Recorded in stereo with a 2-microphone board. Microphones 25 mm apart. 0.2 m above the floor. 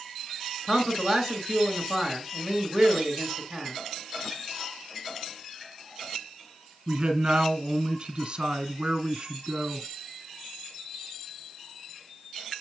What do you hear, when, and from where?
0.7 s a man speaking: 10° left (ahead or behind), 2.0 m
6.9 s a man speaking: 40° right (ahead or behind), 1.8 m